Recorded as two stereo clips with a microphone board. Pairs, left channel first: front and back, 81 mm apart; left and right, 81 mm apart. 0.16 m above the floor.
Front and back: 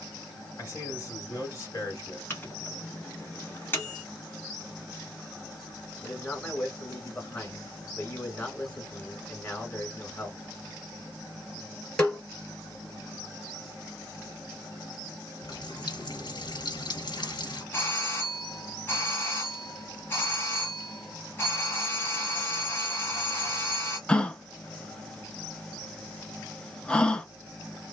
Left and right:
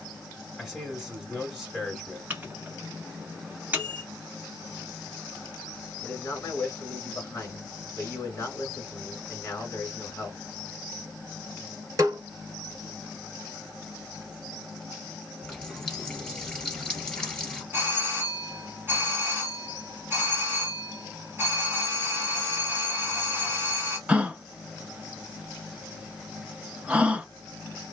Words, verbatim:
I say this is no disparagement. It is not my wish to leave you behind, but you would not listen to me, and now there is no help.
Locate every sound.
0.6 s a man speaking: 5° right, 1.8 m
2.3 s a microwave: 40° right, 0.9 m
6.0 s a man speaking: 55° left, 1.6 m
12.0 s a snare drum: 75° right, 1.7 m
15.4 s a running tap: 10° left, 1.6 m
17.7 s a doorbell: 50° right, 1.8 m
24.1 s a gasp: 55° right, 0.6 m